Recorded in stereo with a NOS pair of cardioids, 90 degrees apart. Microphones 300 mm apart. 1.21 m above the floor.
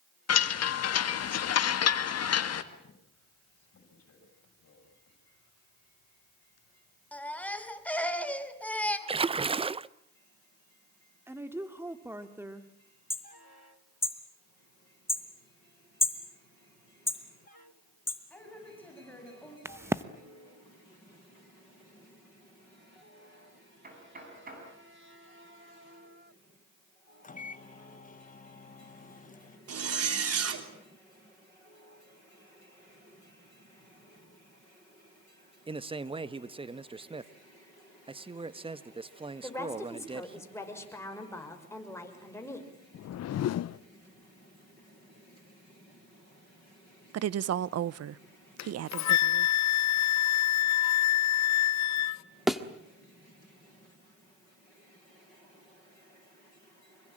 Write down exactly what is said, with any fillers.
And I do hope, Arthur, in the same way, he would say to Mister Smith, I see where it says that this flying the squirrel run a dead... The rest of his coat is reddish-brown above and light underneath. But it is all over, he added bitterly.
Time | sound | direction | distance
0.3 | a chime | 55° left | 1.5 m
2.7 | a squeak | 50° left | 6.5 m
7.1 | a baby crying | 5° left | 2.5 m
9.1 | a splash | 20° right | 0.6 m
11.3 | a woman speaking | 10° right | 2.5 m
13.1 | hammering | 10° left | 3.5 m
18.3 | a woman speaking | 5° left | 8 m
19.6 | a crack | 10° right | 1.1 m
23.8 | knocking | 30° right | 8.5 m
27.2 | a microwave | 25° left | 1.4 m
29.7 | a zipper | 50° right | 3 m
35.7 | a man speaking | 20° right | 1.2 m
39.4 | a woman speaking | 10° left | 5.5 m
42.9 | a whoosh | 60° left | 0.6 m
47.1 | a woman speaking | 55° right | 0.9 m
48.6 | a flute | 65° left | 0.7 m
52.5 | a thud | straight ahead | 1.5 m